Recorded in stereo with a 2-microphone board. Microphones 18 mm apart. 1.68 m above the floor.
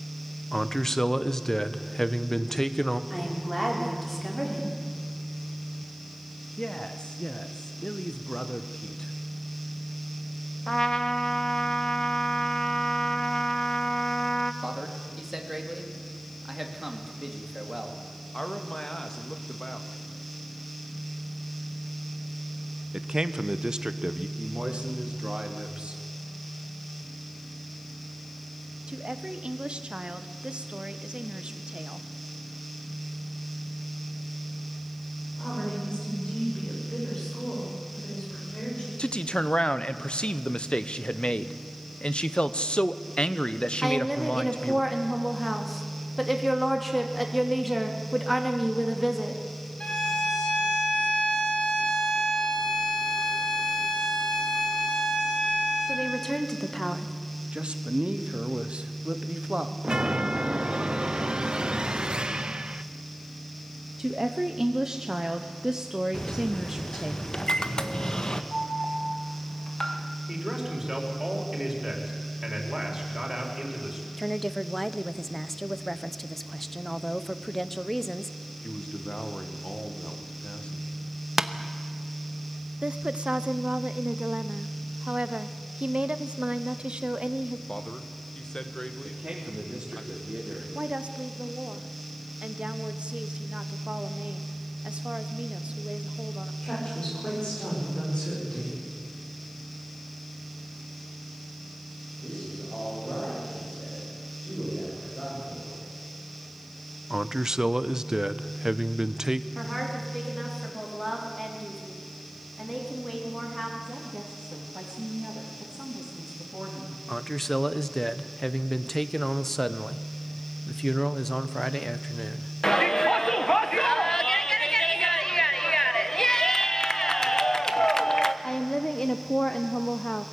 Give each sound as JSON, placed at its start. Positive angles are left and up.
{"t": 0.5, "sound": "a man speaking", "side_deg": 15, "distance_m": 0.9}
{"t": 3.1, "sound": "a woman speaking", "side_deg": 15, "distance_m": 4.5}
{"t": 6.6, "sound": "a man speaking", "side_deg": 45, "distance_m": 1.0}
{"t": 10.7, "sound": "a trumpet", "side_deg": 30, "distance_m": 1.1}
{"t": 14.6, "sound": "a man speaking", "side_deg": -10, "distance_m": 2.5}
{"t": 18.3, "sound": "a man speaking", "side_deg": 40, "distance_m": 2.0}
{"t": 22.9, "sound": "a man speaking", "side_deg": -55, "distance_m": 0.9}
{"t": 24.4, "sound": "a man speaking", "side_deg": -65, "distance_m": 2.0}
{"t": 28.9, "sound": "a woman speaking", "side_deg": -70, "distance_m": 1.3}
{"t": 35.3, "sound": "a woman speaking", "side_deg": 55, "distance_m": 8.0}
{"t": 39.0, "sound": "a man speaking", "side_deg": 60, "distance_m": 0.8}
{"t": 43.8, "sound": "a woman speaking", "side_deg": -5, "distance_m": 2.5}
{"t": 49.8, "sound": "a violin", "side_deg": 80, "distance_m": 3.5}
{"t": 55.9, "sound": "a woman speaking", "side_deg": 25, "distance_m": 1.6}
{"t": 57.5, "sound": "a man speaking", "side_deg": -80, "distance_m": 1.2}
{"t": 59.8, "sound": "a chime", "side_deg": -50, "distance_m": 0.6}
{"t": 64.0, "sound": "a woman speaking", "side_deg": -25, "distance_m": 0.8}
{"t": 66.1, "sound": "a microwave", "side_deg": 35, "distance_m": 1.1}
{"t": 68.5, "sound": "an alarm", "side_deg": 25, "distance_m": 2.0}
{"t": 70.3, "sound": "a man speaking", "side_deg": -20, "distance_m": 4.5}
{"t": 74.2, "sound": "a woman speaking", "side_deg": 0, "distance_m": 0.8}
{"t": 78.6, "sound": "a man speaking", "side_deg": 60, "distance_m": 1.8}
{"t": 81.4, "sound": "tapping", "side_deg": -25, "distance_m": 0.9}
{"t": 82.8, "sound": "a woman speaking", "side_deg": -75, "distance_m": 0.8}
{"t": 87.7, "sound": "a man speaking", "side_deg": 35, "distance_m": 1.5}
{"t": 89.0, "sound": "a man speaking", "side_deg": -65, "distance_m": 3.5}
{"t": 90.8, "sound": "a woman speaking", "side_deg": -75, "distance_m": 1.3}
{"t": 96.6, "sound": "a woman speaking", "side_deg": 70, "distance_m": 6.0}
{"t": 102.2, "sound": "a man speaking", "side_deg": 75, "distance_m": 8.5}
{"t": 107.1, "sound": "a man speaking", "side_deg": -35, "distance_m": 0.6}
{"t": 109.5, "sound": "a woman speaking", "side_deg": 0, "distance_m": 4.5}
{"t": 113.8, "sound": "a woman speaking", "side_deg": -70, "distance_m": 3.5}
{"t": 117.1, "sound": "a man speaking", "side_deg": 15, "distance_m": 0.8}
{"t": 122.6, "sound": "a shout", "side_deg": 25, "distance_m": 1.2}
{"t": 128.4, "sound": "a woman speaking", "side_deg": 30, "distance_m": 0.7}